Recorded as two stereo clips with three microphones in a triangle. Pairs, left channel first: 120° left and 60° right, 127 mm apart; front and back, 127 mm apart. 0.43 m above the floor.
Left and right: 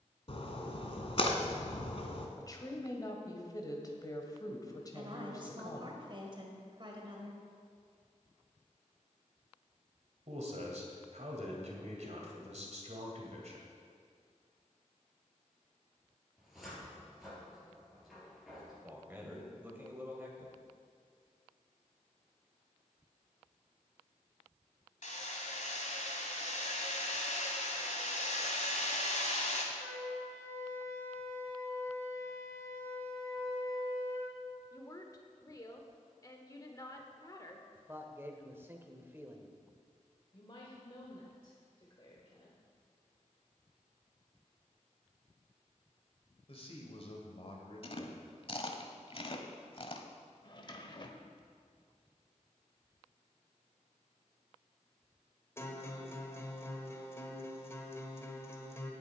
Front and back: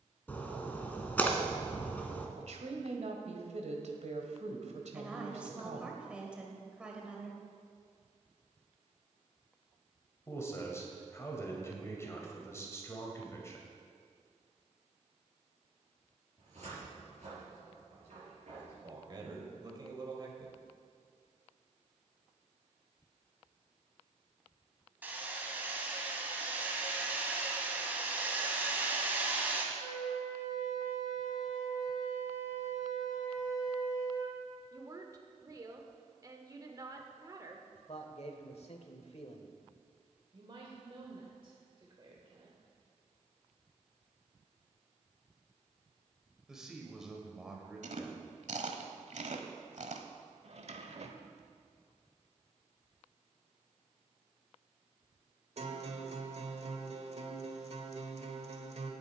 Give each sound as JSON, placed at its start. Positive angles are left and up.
{"t": 0.3, "sound": "a splash", "azimuth_deg": 75, "distance_m": 1.3}
{"t": 2.4, "sound": "a woman speaking", "azimuth_deg": 175, "distance_m": 1.8}
{"t": 4.9, "sound": "a woman speaking", "azimuth_deg": -100, "distance_m": 2.0}
{"t": 10.3, "sound": "a man speaking", "azimuth_deg": -65, "distance_m": 2.0}
{"t": 16.4, "sound": "a cupboard door", "azimuth_deg": -150, "distance_m": 5.5}
{"t": 18.8, "sound": "a man speaking", "azimuth_deg": -130, "distance_m": 2.5}
{"t": 25.0, "sound": "hammering", "azimuth_deg": 105, "distance_m": 1.7}
{"t": 29.8, "sound": "a flute", "azimuth_deg": -165, "distance_m": 5.5}
{"t": 34.7, "sound": "a woman speaking", "azimuth_deg": 150, "distance_m": 1.2}
{"t": 37.8, "sound": "a man speaking", "azimuth_deg": 10, "distance_m": 1.2}
{"t": 40.3, "sound": "a woman speaking", "azimuth_deg": 150, "distance_m": 1.6}
{"t": 46.5, "sound": "a man speaking", "azimuth_deg": 95, "distance_m": 2.0}
{"t": 47.8, "sound": "chewing", "azimuth_deg": 160, "distance_m": 1.0}
{"t": 50.4, "sound": "a drawer", "azimuth_deg": 165, "distance_m": 0.9}
{"t": 55.6, "sound": "a guitar", "azimuth_deg": -175, "distance_m": 1.2}